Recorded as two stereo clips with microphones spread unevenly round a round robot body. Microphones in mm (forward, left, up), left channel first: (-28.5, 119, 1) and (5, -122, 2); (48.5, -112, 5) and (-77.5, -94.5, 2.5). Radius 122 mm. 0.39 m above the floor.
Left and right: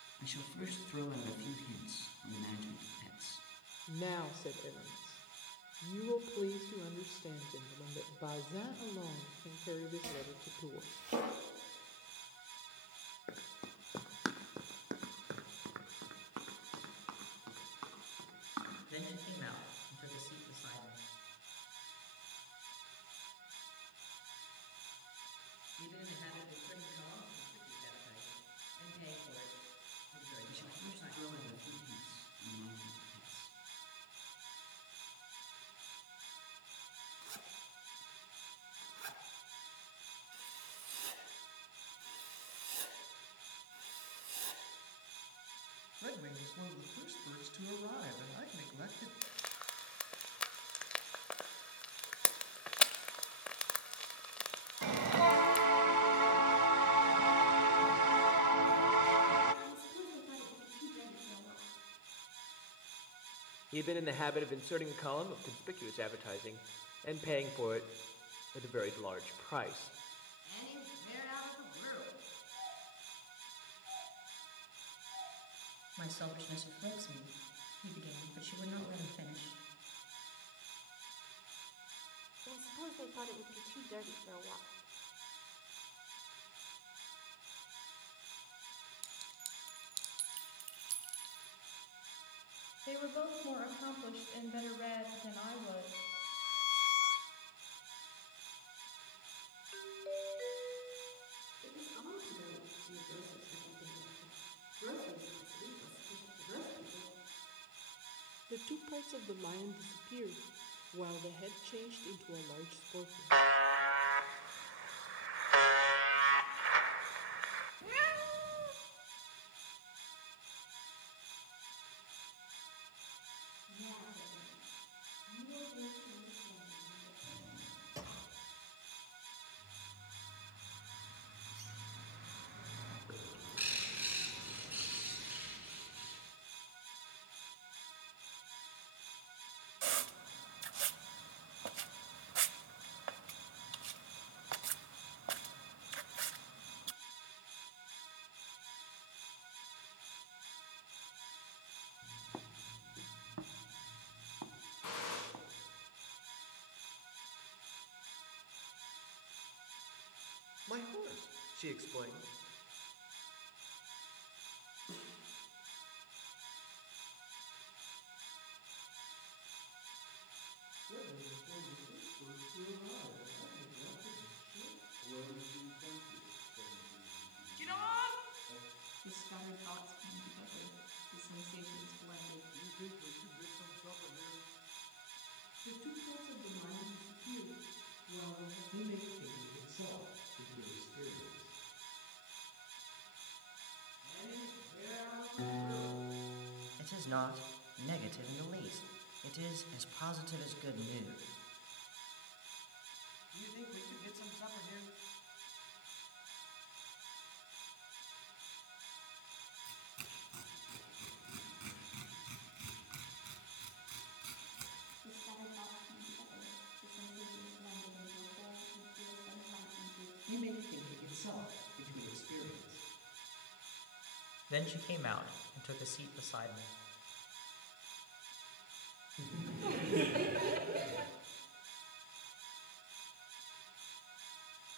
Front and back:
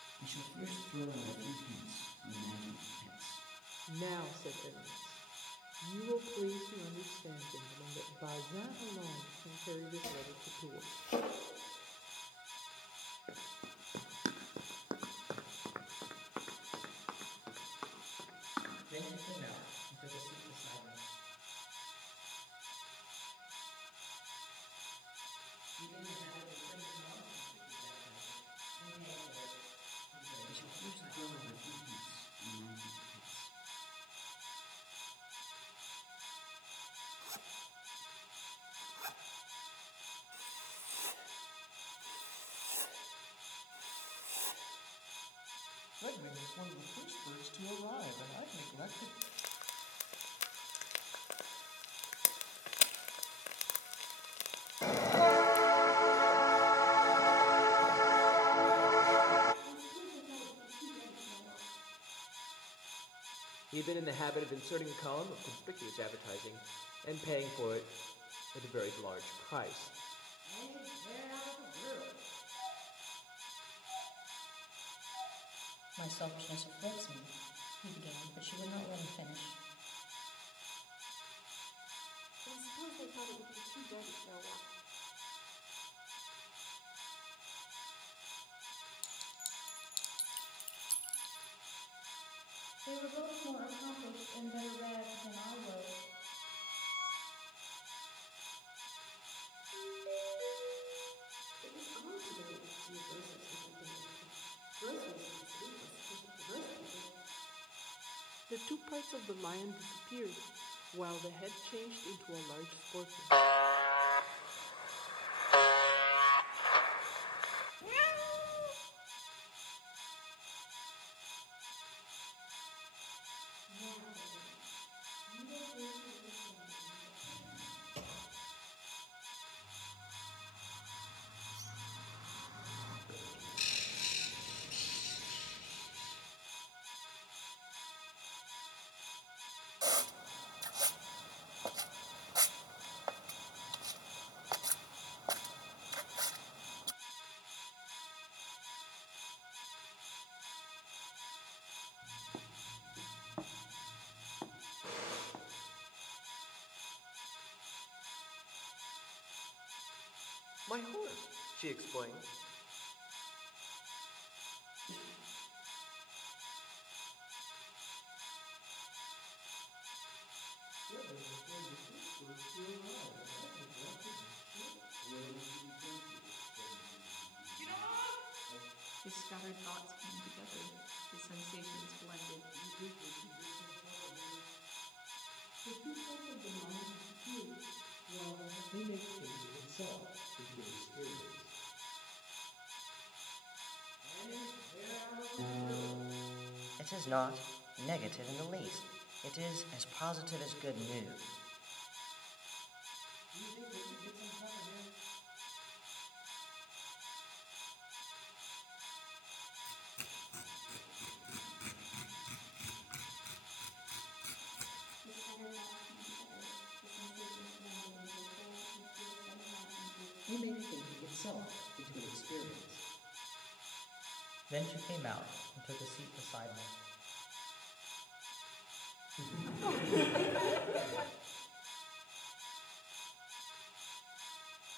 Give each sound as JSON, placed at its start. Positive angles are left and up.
{"t": 0.2, "sound": "a man speaking", "azimuth_deg": 145, "distance_m": 3.5}
{"t": 3.9, "sound": "a woman speaking", "azimuth_deg": 155, "distance_m": 1.0}
{"t": 10.0, "sound": "chopping", "azimuth_deg": -20, "distance_m": 9.0}
{"t": 13.3, "sound": "running footsteps", "azimuth_deg": 145, "distance_m": 1.4}
{"t": 18.9, "sound": "a man speaking", "azimuth_deg": 130, "distance_m": 5.5}
{"t": 25.8, "sound": "a man speaking", "azimuth_deg": 135, "distance_m": 8.0}
{"t": 30.5, "sound": "a man speaking", "azimuth_deg": -55, "distance_m": 5.0}
{"t": 37.2, "sound": "a zipper", "azimuth_deg": -125, "distance_m": 2.5}
{"t": 40.3, "sound": "writing", "azimuth_deg": -120, "distance_m": 2.5}
{"t": 46.0, "sound": "a man speaking", "azimuth_deg": -35, "distance_m": 2.0}
{"t": 49.2, "sound": "frying", "azimuth_deg": 15, "distance_m": 0.6}
{"t": 54.8, "sound": "a bell", "azimuth_deg": -75, "distance_m": 0.8}
{"t": 59.6, "sound": "a woman speaking", "azimuth_deg": 120, "distance_m": 7.0}
{"t": 63.7, "sound": "a man speaking", "azimuth_deg": 20, "distance_m": 0.8}
{"t": 70.5, "sound": "a woman speaking", "azimuth_deg": 90, "distance_m": 4.5}
{"t": 72.5, "sound": "a doorbell", "azimuth_deg": 75, "distance_m": 7.5}
{"t": 76.0, "sound": "a woman speaking", "azimuth_deg": -40, "distance_m": 2.5}
{"t": 82.5, "sound": "a woman speaking", "azimuth_deg": 0, "distance_m": 1.7}
{"t": 89.0, "sound": "a clink", "azimuth_deg": -55, "distance_m": 1.9}
{"t": 92.9, "sound": "a woman speaking", "azimuth_deg": 45, "distance_m": 2.0}
{"t": 95.9, "sound": "a violin", "azimuth_deg": 70, "distance_m": 0.6}
{"t": 99.7, "sound": "a doorbell", "azimuth_deg": -170, "distance_m": 2.5}
{"t": 101.6, "sound": "a woman speaking", "azimuth_deg": -135, "distance_m": 5.0}
{"t": 108.5, "sound": "a woman speaking", "azimuth_deg": -120, "distance_m": 0.9}
{"t": 113.3, "sound": "a buzzer", "azimuth_deg": -50, "distance_m": 1.0}
{"t": 117.8, "sound": "a cat meowing", "azimuth_deg": -30, "distance_m": 1.0}
{"t": 123.7, "sound": "a woman speaking", "azimuth_deg": 55, "distance_m": 10.0}
{"t": 127.2, "sound": "a drawer", "azimuth_deg": -160, "distance_m": 5.0}
{"t": 129.6, "sound": "a bird", "azimuth_deg": -130, "distance_m": 4.5}
{"t": 133.1, "sound": "a bird", "azimuth_deg": 0, "distance_m": 4.5}
{"t": 139.8, "sound": "a squeak", "azimuth_deg": -125, "distance_m": 0.6}
{"t": 152.0, "sound": "footsteps", "azimuth_deg": 170, "distance_m": 1.1}
{"t": 154.8, "sound": "a gunshot", "azimuth_deg": 75, "distance_m": 9.0}
{"t": 160.7, "sound": "a man speaking", "azimuth_deg": -85, "distance_m": 1.6}
{"t": 164.9, "sound": "a snare drum", "azimuth_deg": 175, "distance_m": 5.5}
{"t": 170.9, "sound": "a man speaking", "azimuth_deg": -25, "distance_m": 7.5}
{"t": 175.0, "sound": "a man speaking", "azimuth_deg": 5, "distance_m": 8.5}
{"t": 177.6, "sound": "a shout", "azimuth_deg": 135, "distance_m": 4.0}
{"t": 179.0, "sound": "a woman speaking", "azimuth_deg": -95, "distance_m": 3.5}
{"t": 182.5, "sound": "a man speaking", "azimuth_deg": 180, "distance_m": 5.5}
{"t": 185.7, "sound": "a woman speaking", "azimuth_deg": 60, "distance_m": 6.0}
{"t": 188.7, "sound": "a man speaking", "azimuth_deg": -50, "distance_m": 7.5}
{"t": 194.0, "sound": "a woman speaking", "azimuth_deg": -55, "distance_m": 5.5}
{"t": 195.4, "sound": "a guitar", "azimuth_deg": 115, "distance_m": 5.5}
{"t": 196.8, "sound": "a man speaking", "azimuth_deg": -105, "distance_m": 1.7}
{"t": 203.3, "sound": "a man speaking", "azimuth_deg": 125, "distance_m": 3.0}
{"t": 209.7, "sound": "tearing paper", "azimuth_deg": -80, "distance_m": 4.0}
{"t": 215.0, "sound": "a woman speaking", "azimuth_deg": -5, "distance_m": 4.0}
{"t": 220.3, "sound": "a man speaking", "azimuth_deg": -60, "distance_m": 6.5}
{"t": 224.5, "sound": "a man speaking", "azimuth_deg": 85, "distance_m": 1.6}
{"t": 229.2, "sound": "laughter", "azimuth_deg": -70, "distance_m": 1.1}